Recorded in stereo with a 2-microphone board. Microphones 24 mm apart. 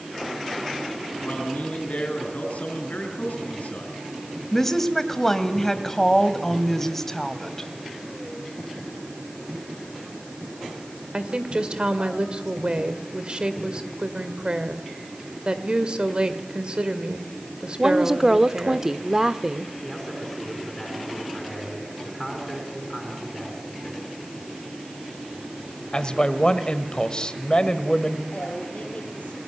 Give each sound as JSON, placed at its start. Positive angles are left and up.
{"t": 1.2, "sound": "a man speaking", "side_deg": 80, "distance_m": 7.0}
{"t": 4.5, "sound": "a woman speaking", "side_deg": 15, "distance_m": 2.0}
{"t": 11.1, "sound": "a woman speaking", "side_deg": -40, "distance_m": 1.8}
{"t": 17.8, "sound": "a woman speaking", "side_deg": -20, "distance_m": 0.9}
{"t": 19.8, "sound": "a man speaking", "side_deg": 5, "distance_m": 5.5}
{"t": 25.9, "sound": "a man speaking", "side_deg": 35, "distance_m": 1.6}
{"t": 28.3, "sound": "a woman speaking", "side_deg": 55, "distance_m": 9.5}